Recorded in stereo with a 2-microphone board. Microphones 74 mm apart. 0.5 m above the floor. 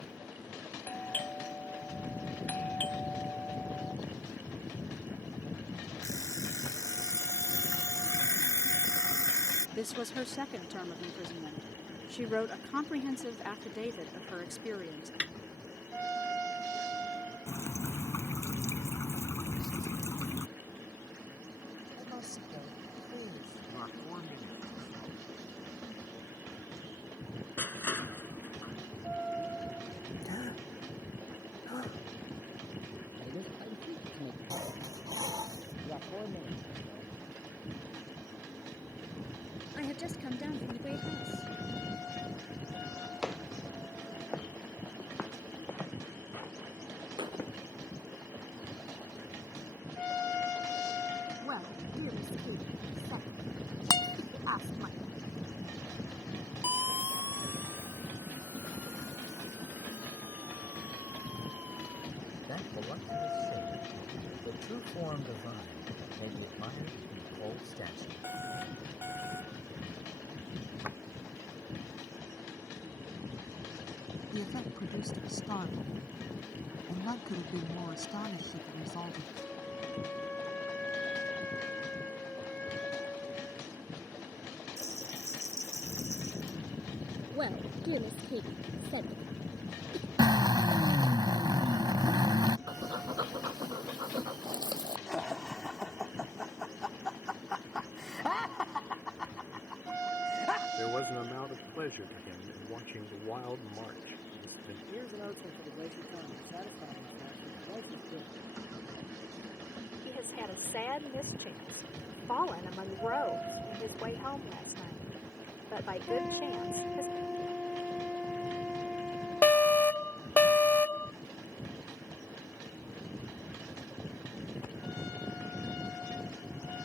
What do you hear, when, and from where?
0.9 s a doorbell: 20° left (ahead or behind)
6.0 s an alarm clock: 45° left (ahead or behind)
9.8 s a woman speaking: centre (ahead or behind)
15.2 s a snare drum: 15° right (ahead or behind)
17.5 s dripping: 45° left (ahead or behind)
19.5 s whispering: 10° left (ahead or behind)
22.0 s a woman speaking: 65° right (ahead or behind)
23.7 s a man speaking: 35° left (ahead or behind)
27.6 s crushing: 25° left (ahead or behind)
30.2 s a gasp: 60° left (ahead or behind)
33.2 s a man speaking: 80° right
34.5 s dishes clattering: 60° right (ahead or behind)
35.8 s a man speaking: 15° left (ahead or behind)
39.8 s a woman speaking: 5° left (ahead or behind)
43.2 s footsteps: 5° right (ahead or behind); by 47.5 s 35° left (ahead or behind)
47.2 s a thud: 80° right
51.4 s a woman speaking: 55° right (ahead or behind)
53.9 s a guitar: 65° left (ahead or behind)
56.6 s a siren: 30° right (ahead or behind); by 62.1 s 20° right (ahead or behind)
62.5 s a man speaking: 65° left (ahead or behind)
68.2 s an alarm: 35° right (ahead or behind)
70.8 s a drawer: 20° right (ahead or behind)
74.3 s a woman speaking: 65° left (ahead or behind)
79.4 s a flute: 20° left (ahead or behind)
84.8 s a bell: 40° right (ahead or behind)
87.3 s a woman speaking: 80° right
90.2 s a drill: 75° right (ahead or behind)
92.7 s breathing: 65° right (ahead or behind)
95.1 s laughter: 5° left (ahead or behind)
100.8 s a man speaking: 25° left (ahead or behind)
104.9 s a man speaking: 30° right (ahead or behind)
110.0 s a woman speaking: 25° left (ahead or behind)
116.1 s a trumpet: 10° right (ahead or behind)
119.4 s an alarm: 25° left (ahead or behind)